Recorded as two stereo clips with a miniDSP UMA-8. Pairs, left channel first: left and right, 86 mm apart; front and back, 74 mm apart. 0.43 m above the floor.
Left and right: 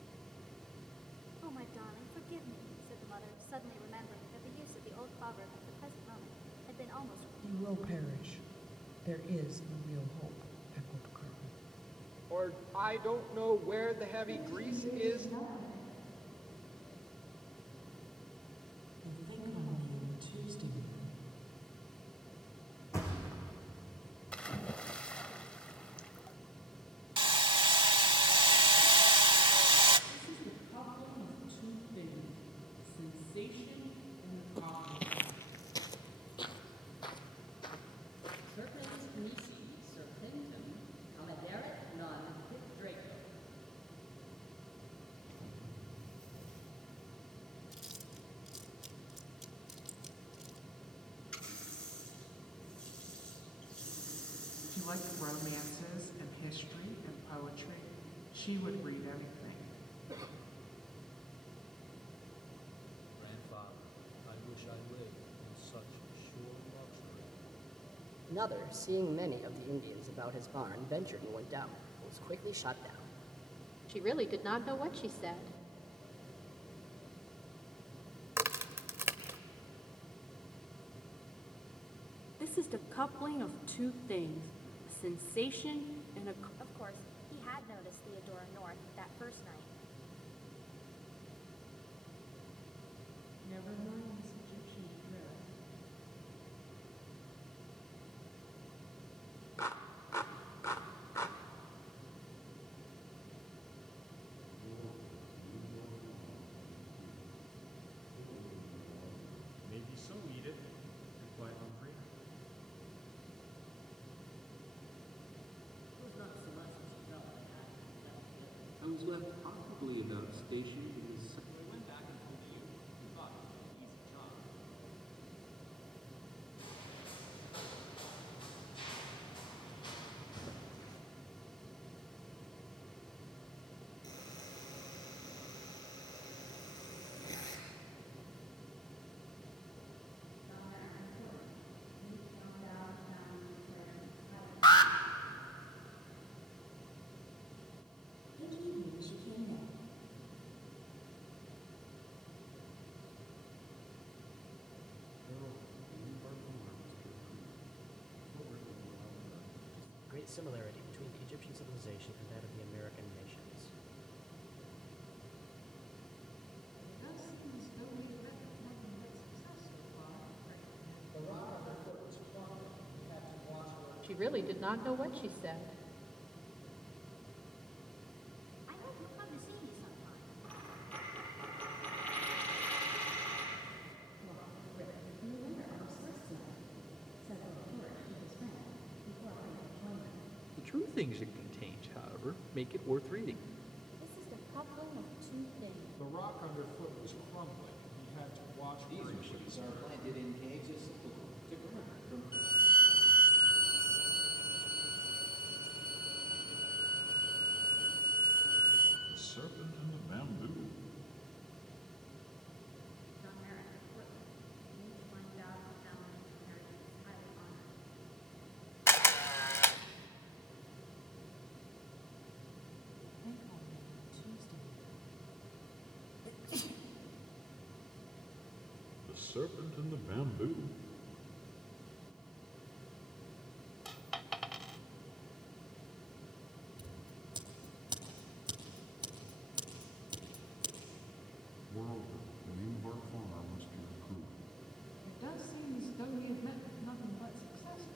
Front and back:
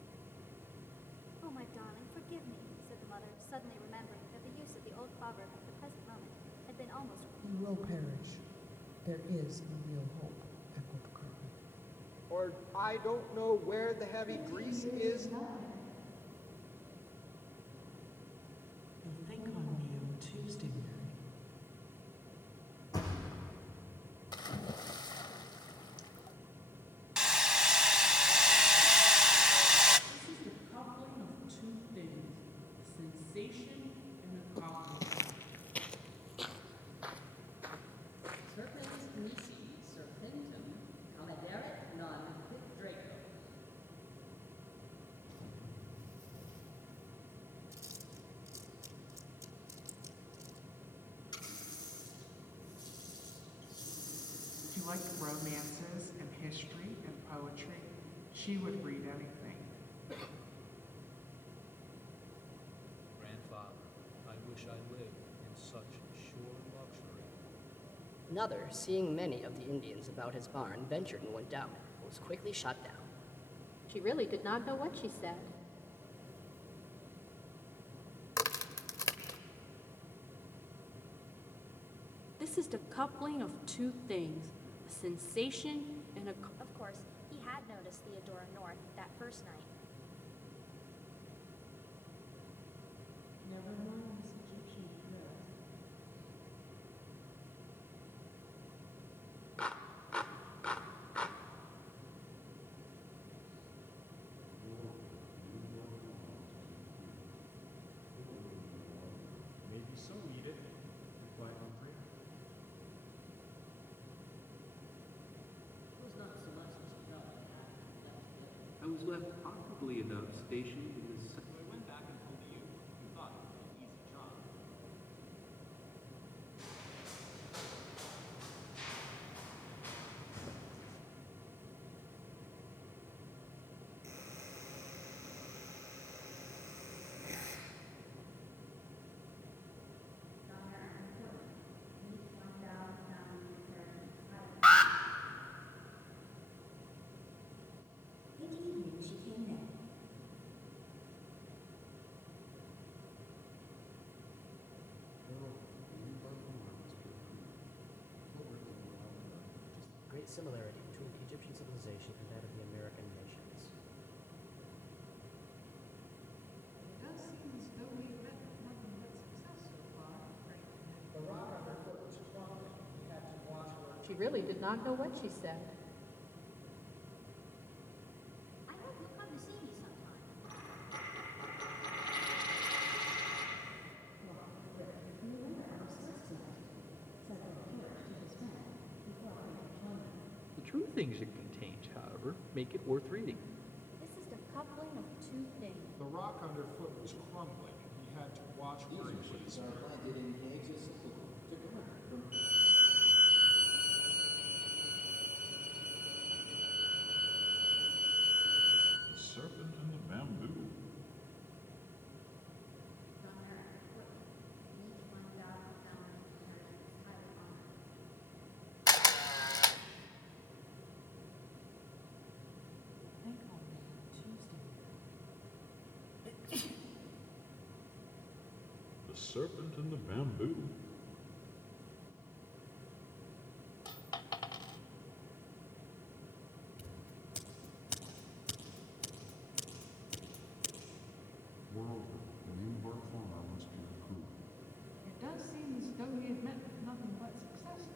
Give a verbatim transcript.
Oh, my darling, forgive me, said the mother, suddenly remembering that the use of the old proverb at the present moment had been almost... You will perish. There is no real hope, echoed Cartman. Or I don't know where the heavy grease is. You'll think on me on Tuesday morning. This is the problem of two things, sensation and the problem. Serpens nisi serpentum comederit non quid Draco. If you like romances and history and poetry, she would read anything. Grandfather, I wish I lived in such sure luxury. Another, seeing many of the Indians about his barn, ventured and went down, but was quickly shot down. She really did not know what she said. This is the coupling of two things, a sensation and a... Of course, he had noticed Theodora North that first night. Never mind this Egyptian dress. Maybe so, Edith. Replied Humphrey. It was not so much as you felt like that. I was left awkwardly enough stationed in the second. I went back and told you. We thought it was an easy job. Good evening, she came in. Great similarity between the Egyptian civilization and that of the American nations. Those things don't really recognize what success so far. The rock underfoot was crumbling. We had to watch her. She really did not know what she said. I hope we'll come to see you sometime. Well, Rick, you remember our first tonight, said the report to his friend before I went to the true things it contains, however, make it worth reading. This is the coupling of two things. The rock underfoot was crumbling. We had to watch These machines are planted in caves of sepulchre to glimmer from... The serpent and the bamboo. John Merrick, what? You need to find out how Alan inherited his highly honored. Think on me on Tuesday. The serpent and the bamboo. Moreover, the new bark farmer must be improved. It does seem as though we have met with nothing but success so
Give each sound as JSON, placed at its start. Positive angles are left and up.
{"t": 1.4, "sound": "a woman speaking", "azimuth_deg": -40, "distance_m": 1.3}
{"t": 7.4, "sound": "a woman speaking", "azimuth_deg": -170, "distance_m": 1.6}
{"t": 12.3, "sound": "a woman speaking", "azimuth_deg": -20, "distance_m": 1.1}
{"t": 14.3, "sound": "a woman speaking", "azimuth_deg": 130, "distance_m": 5.0}
{"t": 19.0, "sound": "a woman speaking", "azimuth_deg": -70, "distance_m": 4.5}
{"t": 22.9, "sound": "a thud", "azimuth_deg": 35, "distance_m": 6.0}
{"t": 24.3, "sound": "a splash", "azimuth_deg": 15, "distance_m": 0.6}
{"t": 27.2, "sound": "hammering", "azimuth_deg": -100, "distance_m": 0.7}
{"t": 30.1, "sound": "a woman speaking", "azimuth_deg": 95, "distance_m": 7.5}
{"t": 34.6, "sound": "footsteps", "azimuth_deg": 0, "distance_m": 0.8}
{"t": 38.5, "sound": "a man speaking", "azimuth_deg": 45, "distance_m": 4.5}
{"t": 45.2, "sound": "an explosion", "azimuth_deg": 5, "distance_m": 4.5}
{"t": 47.7, "sound": "chewing", "azimuth_deg": 180, "distance_m": 1.6}
{"t": 51.3, "sound": "a running tap", "azimuth_deg": 10, "distance_m": 4.5}
{"t": 54.7, "sound": "a woman speaking", "azimuth_deg": 115, "distance_m": 3.5}
{"t": 60.1, "sound": "a cough", "azimuth_deg": -90, "distance_m": 1.1}
{"t": 63.1, "sound": "a man speaking", "azimuth_deg": 85, "distance_m": 1.8}
{"t": 68.3, "sound": "a man speaking", "azimuth_deg": -85, "distance_m": 1.0}
{"t": 73.9, "sound": "a woman speaking", "azimuth_deg": 15, "distance_m": 1.1}
{"t": 78.4, "sound": "a crack", "azimuth_deg": -35, "distance_m": 0.8}
{"t": 82.4, "sound": "a woman speaking", "azimuth_deg": 110, "distance_m": 0.9}
{"t": 86.6, "sound": "a woman speaking", "azimuth_deg": 70, "distance_m": 0.9}
{"t": 93.4, "sound": "a woman speaking", "azimuth_deg": 5, "distance_m": 6.0}
{"t": 99.6, "sound": "a clap", "azimuth_deg": 65, "distance_m": 1.2}
{"t": 104.6, "sound": "a man speaking", "azimuth_deg": 85, "distance_m": 7.0}
{"t": 109.5, "sound": "a man speaking", "azimuth_deg": 5, "distance_m": 5.5}
{"t": 116.0, "sound": "a man speaking", "azimuth_deg": 25, "distance_m": 4.5}
{"t": 118.8, "sound": "a man speaking", "azimuth_deg": -65, "distance_m": 4.0}
{"t": 121.5, "sound": "a man speaking", "azimuth_deg": 70, "distance_m": 3.5}
{"t": 126.6, "sound": "footsteps", "azimuth_deg": 100, "distance_m": 6.5}
{"t": 134.0, "sound": "a buzzer", "azimuth_deg": 130, "distance_m": 6.0}
{"t": 140.5, "sound": "a woman speaking", "azimuth_deg": 105, "distance_m": 7.5}
{"t": 144.6, "sound": "an alarm", "azimuth_deg": 75, "distance_m": 1.6}
{"t": 148.4, "sound": "a woman speaking", "azimuth_deg": 125, "distance_m": 7.5}
{"t": 155.2, "sound": "a man speaking", "azimuth_deg": -25, "distance_m": 4.0}
{"t": 160.1, "sound": "a man speaking", "azimuth_deg": 5, "distance_m": 1.0}
{"t": 166.8, "sound": "a woman speaking", "azimuth_deg": 130, "distance_m": 5.5}
{"t": 171.1, "sound": "a man speaking", "azimuth_deg": 115, "distance_m": 8.5}
{"t": 174.0, "sound": "a woman speaking", "azimuth_deg": -155, "distance_m": 1.3}
{"t": 178.7, "sound": "a woman speaking", "azimuth_deg": -25, "distance_m": 5.0}
{"t": 180.4, "sound": "a dropped coin", "azimuth_deg": 15, "distance_m": 7.0}
{"t": 184.2, "sound": "a woman speaking", "azimuth_deg": 10, "distance_m": 6.5}
{"t": 190.6, "sound": "a man speaking", "azimuth_deg": -175, "distance_m": 0.8}
{"t": 194.0, "sound": "a woman speaking", "azimuth_deg": -105, "distance_m": 1.6}
{"t": 196.0, "sound": "a man speaking", "azimuth_deg": 90, "distance_m": 3.0}
{"t": 198.9, "sound": "a man speaking", "azimuth_deg": 5, "distance_m": 8.5}
{"t": 202.3, "sound": "a violin", "azimuth_deg": 105, "distance_m": 1.4}
{"t": 209.1, "sound": "a man speaking", "azimuth_deg": 120, "distance_m": 2.0}
{"t": 213.2, "sound": "a woman speaking", "azimuth_deg": 20, "distance_m": 6.5}
{"t": 218.9, "sound": "a camera shutter", "azimuth_deg": 30, "distance_m": 0.5}
{"t": 223.0, "sound": "a woman speaking", "azimuth_deg": 65, "distance_m": 2.5}
{"t": 226.2, "sound": "a sneeze", "azimuth_deg": 65, "distance_m": 2.0}
{"t": 229.1, "sound": "a man speaking", "azimuth_deg": -50, "distance_m": 1.1}
{"t": 233.8, "sound": "a dropped coin", "azimuth_deg": 0, "distance_m": 0.6}
{"t": 236.8, "sound": "scissors", "azimuth_deg": -75, "distance_m": 3.0}
{"t": 241.7, "sound": "a man speaking", "azimuth_deg": 20, "distance_m": 3.5}
{"t": 245.1, "sound": "a woman speaking", "azimuth_deg": 110, "distance_m": 4.0}